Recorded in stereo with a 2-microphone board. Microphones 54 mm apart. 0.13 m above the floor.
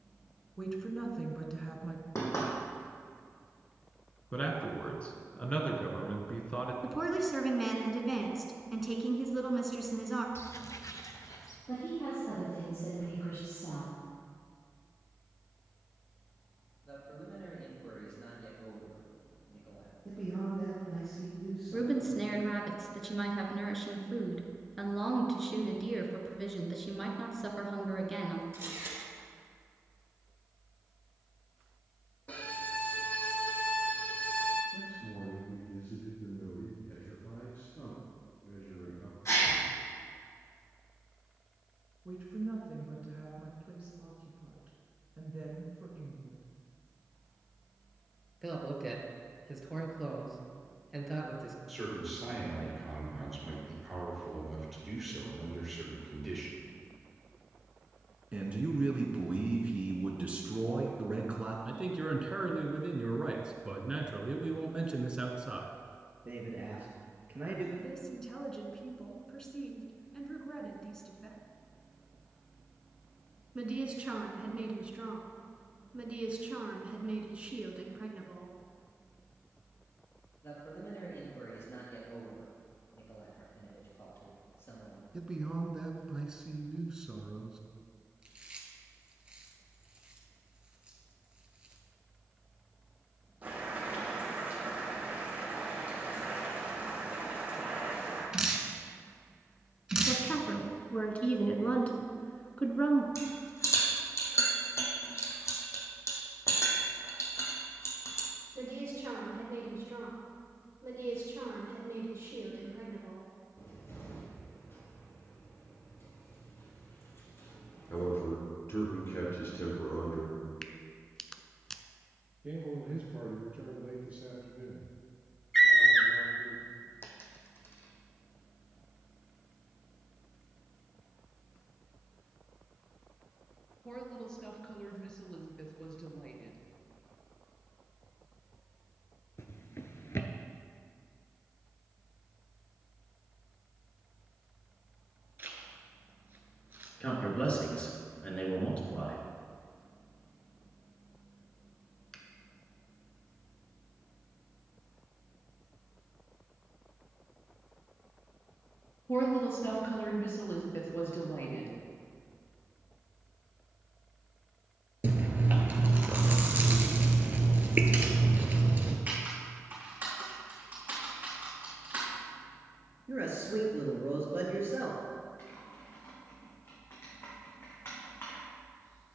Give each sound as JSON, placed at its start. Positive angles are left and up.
{"t": 0.6, "sound": "a woman speaking", "side_deg": 10, "distance_m": 1.2}
{"t": 2.1, "sound": "knocking", "side_deg": 65, "distance_m": 3.5}
{"t": 4.3, "sound": "a man speaking", "side_deg": 25, "distance_m": 1.4}
{"t": 6.8, "sound": "a woman speaking", "side_deg": 0, "distance_m": 1.1}
{"t": 10.3, "sound": "footsteps", "side_deg": 45, "distance_m": 0.7}
{"t": 11.7, "sound": "a woman speaking", "side_deg": 60, "distance_m": 3.5}
{"t": 16.9, "sound": "a man speaking", "side_deg": 20, "distance_m": 4.0}
{"t": 20.1, "sound": "a man speaking", "side_deg": 0, "distance_m": 3.5}
{"t": 21.7, "sound": "a woman speaking", "side_deg": 0, "distance_m": 1.4}
{"t": 28.5, "sound": "a camera shutter", "side_deg": -55, "distance_m": 3.5}
{"t": 32.3, "sound": "a violin", "side_deg": 30, "distance_m": 1.0}
{"t": 34.7, "sound": "a man speaking", "side_deg": 45, "distance_m": 2.5}
{"t": 39.2, "sound": "a gasp", "side_deg": 60, "distance_m": 3.5}
{"t": 42.0, "sound": "a woman speaking", "side_deg": -30, "distance_m": 1.7}
{"t": 48.4, "sound": "a man speaking", "side_deg": 0, "distance_m": 2.0}
{"t": 51.7, "sound": "a man speaking", "side_deg": -5, "distance_m": 4.0}
{"t": 58.3, "sound": "a man speaking", "side_deg": -25, "distance_m": 1.3}
{"t": 61.6, "sound": "a man speaking", "side_deg": -20, "distance_m": 1.1}
{"t": 66.2, "sound": "a man speaking", "side_deg": -35, "distance_m": 2.5}
{"t": 67.8, "sound": "a woman speaking", "side_deg": 10, "distance_m": 1.4}
{"t": 73.5, "sound": "a woman speaking", "side_deg": -25, "distance_m": 1.2}
{"t": 80.4, "sound": "a man speaking", "side_deg": 55, "distance_m": 3.0}
{"t": 85.1, "sound": "a man speaking", "side_deg": -15, "distance_m": 1.1}
{"t": 88.2, "sound": "chewing", "side_deg": -20, "distance_m": 1.6}
{"t": 93.4, "sound": "boiling", "side_deg": -30, "distance_m": 3.5}
{"t": 98.3, "sound": "dripping", "side_deg": -15, "distance_m": 1.6}
{"t": 100.1, "sound": "a woman speaking", "side_deg": 25, "distance_m": 1.2}
{"t": 103.2, "sound": "a rattle", "side_deg": 60, "distance_m": 2.0}
{"t": 108.5, "sound": "a woman speaking", "side_deg": -70, "distance_m": 3.5}
{"t": 113.6, "sound": "a cupboard door", "side_deg": 50, "distance_m": 3.5}
{"t": 117.9, "sound": "a man speaking", "side_deg": 50, "distance_m": 3.5}
{"t": 120.6, "sound": "a crack", "side_deg": 10, "distance_m": 0.5}
{"t": 122.4, "sound": "a man speaking", "side_deg": -30, "distance_m": 3.0}
{"t": 125.5, "sound": "a scream", "side_deg": 5, "distance_m": 1.6}
{"t": 127.0, "sound": "a dropped coin", "side_deg": 40, "distance_m": 1.5}
{"t": 133.8, "sound": "a woman speaking", "side_deg": 15, "distance_m": 1.9}
{"t": 139.4, "sound": "a drawer", "side_deg": 55, "distance_m": 0.8}
{"t": 145.4, "sound": "a zipper", "side_deg": -40, "distance_m": 1.3}
{"t": 147.0, "sound": "a man speaking", "side_deg": 25, "distance_m": 2.0}
{"t": 152.1, "sound": "a finger snap", "side_deg": 10, "distance_m": 1.4}
{"t": 159.1, "sound": "a woman speaking", "side_deg": 50, "distance_m": 3.0}
{"t": 165.0, "sound": "chewing", "side_deg": -35, "distance_m": 1.1}
{"t": 169.1, "sound": "typing on a keyboard", "side_deg": -35, "distance_m": 4.0}
{"t": 173.1, "sound": "a man speaking", "side_deg": -45, "distance_m": 2.5}
{"t": 175.4, "sound": "typing on a keyboard", "side_deg": 50, "distance_m": 3.5}